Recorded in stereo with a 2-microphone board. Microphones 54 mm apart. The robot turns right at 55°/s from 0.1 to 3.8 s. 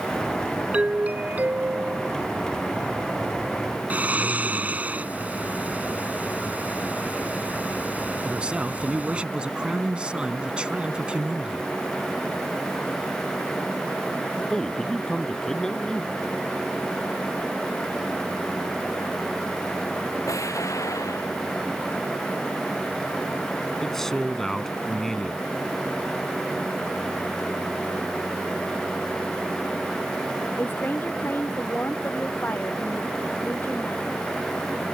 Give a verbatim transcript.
South, the new worship was a crowning sign of the triumph of humanity. Hey, did you come to kidnap me? It sold out immediately. A stranger claims the warmth of your fire and you cannot.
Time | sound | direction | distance
0.7 | a doorbell | 130° right | ?
3.9 | snoring | 30° right (ahead or behind) | ?
8.2 | a man speaking | 20° right (ahead or behind) | ?
14.5 | a man speaking | 10° left (ahead or behind) | ?
20.3 | an explosion | 85° left | ?
23.8 | a man speaking | 5° left (ahead or behind) | ?
30.6 | a woman speaking | 35° left (ahead or behind) | ?